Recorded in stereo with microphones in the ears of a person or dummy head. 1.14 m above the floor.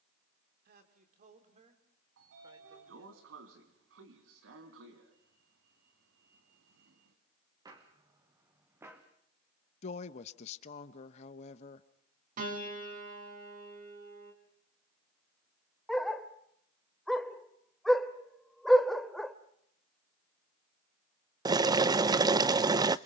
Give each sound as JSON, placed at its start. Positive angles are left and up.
{"t": 0.7, "sound": "a man speaking", "side_deg": -50, "distance_m": 4.0}
{"t": 2.2, "sound": "a sliding door", "side_deg": -70, "distance_m": 3.0}
{"t": 7.7, "sound": "footsteps", "side_deg": -15, "distance_m": 3.5}
{"t": 9.8, "sound": "a woman speaking", "side_deg": 40, "distance_m": 1.0}
{"t": 12.4, "sound": "a piano", "side_deg": -45, "distance_m": 3.5}
{"t": 15.9, "sound": "a dog barking", "side_deg": 0, "distance_m": 1.4}
{"t": 21.4, "sound": "boiling", "side_deg": -15, "distance_m": 0.6}